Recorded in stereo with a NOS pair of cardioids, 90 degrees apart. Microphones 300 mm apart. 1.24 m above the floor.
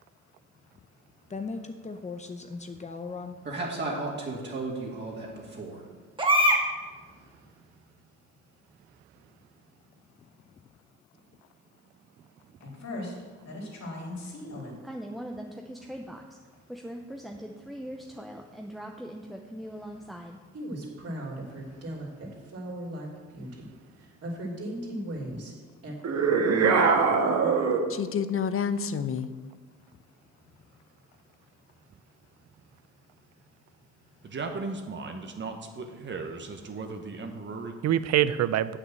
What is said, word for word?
Then they took their horses, and Sir Galeron... Perhaps I ought to have told you all that before. And first, let us try and see a little. Finally, one of them took his trade box, which represented three years' toil, and dropped it into a canoe alongside. He was proud of her delicate, flower-like beauty, of her dainty ways, and... She did not answer me. The Japanese mind does not split hairs as to whether the emperor... He repaid her by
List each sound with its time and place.
1.3 s a woman speaking: 25° left, 0.6 m
3.5 s a man speaking: 35° right, 2.5 m
6.2 s a baby crying: 15° right, 1.8 m
12.6 s a woman speaking: 65° left, 3 m
14.8 s a woman speaking: straight ahead, 0.7 m
20.5 s a woman speaking: 55° right, 3 m
26.0 s a scream: 60° right, 1.7 m
27.9 s a woman speaking: 45° left, 0.7 m
34.2 s a man speaking: 40° right, 1.1 m
37.8 s a man speaking: 60° right, 0.5 m